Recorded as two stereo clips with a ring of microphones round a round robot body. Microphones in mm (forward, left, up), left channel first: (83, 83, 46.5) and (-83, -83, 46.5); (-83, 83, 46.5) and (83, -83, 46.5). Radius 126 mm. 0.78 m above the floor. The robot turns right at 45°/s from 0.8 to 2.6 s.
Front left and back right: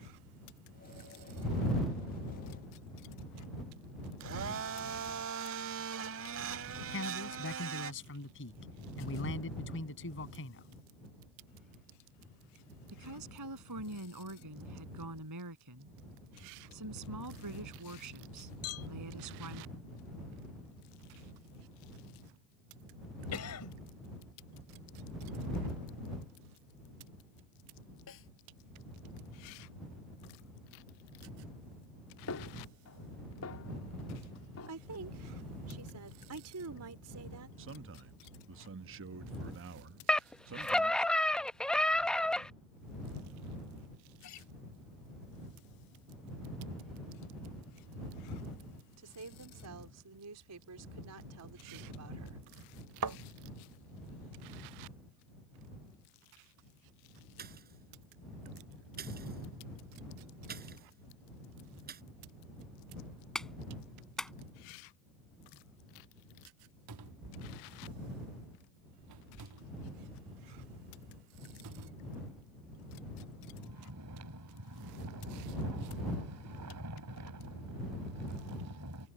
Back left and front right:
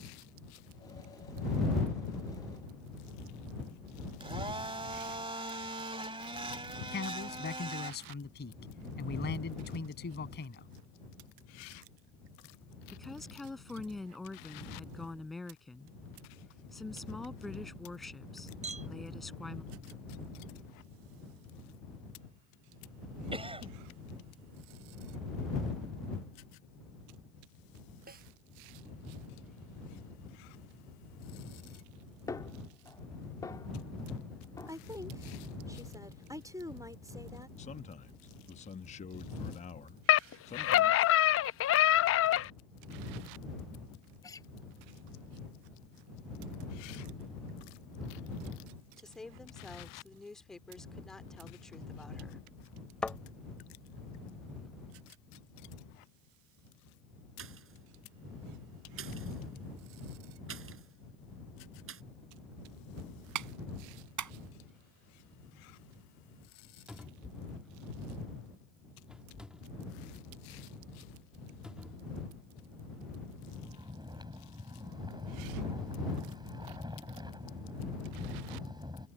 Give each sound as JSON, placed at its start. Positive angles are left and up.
{"t": 4.2, "sound": "a blender", "azimuth_deg": -110}
{"t": 6.9, "sound": "a man speaking", "azimuth_deg": 85}
{"t": 12.9, "sound": "a woman speaking", "azimuth_deg": -135}
{"t": 18.6, "sound": "a clink", "azimuth_deg": 20}
{"t": 23.3, "sound": "a cough", "azimuth_deg": 25}
{"t": 28.1, "sound": "a snare drum", "azimuth_deg": 10}
{"t": 32.3, "sound": "a snare drum", "azimuth_deg": 60}
{"t": 34.7, "sound": "a woman speaking", "azimuth_deg": -120}
{"t": 37.6, "sound": "a man speaking", "azimuth_deg": -165}
{"t": 40.1, "sound": "a scream", "azimuth_deg": 130}
{"t": 44.2, "sound": "a guitar", "azimuth_deg": 60}
{"t": 49.0, "sound": "a woman speaking", "azimuth_deg": -135}
{"t": 53.0, "sound": "a thud", "azimuth_deg": -140}
{"t": 57.4, "sound": "a pop", "azimuth_deg": -80}
{"t": 63.4, "sound": "a clap", "azimuth_deg": -45}
{"t": 66.9, "sound": "a cupboard door", "azimuth_deg": -130}
{"t": 73.6, "sound": "snoring", "azimuth_deg": -120}